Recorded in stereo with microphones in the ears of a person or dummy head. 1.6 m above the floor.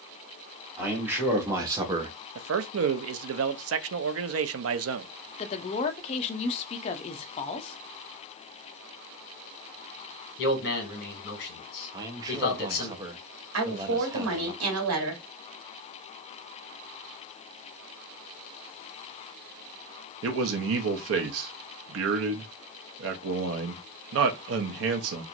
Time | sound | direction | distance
0.8 | a man speaking | 10° right (ahead or behind) | 1.8 m
2.4 | a man speaking | 75° right (ahead or behind) | 0.5 m
5.4 | a woman speaking | 35° left (ahead or behind) | 0.6 m
10.4 | a man speaking | 55° left (ahead or behind) | 1.5 m
11.9 | a man speaking | 20° right (ahead or behind) | 0.6 m
13.5 | a woman speaking | 85° right | 1.3 m
20.2 | a man speaking | 70° right (ahead or behind) | 0.7 m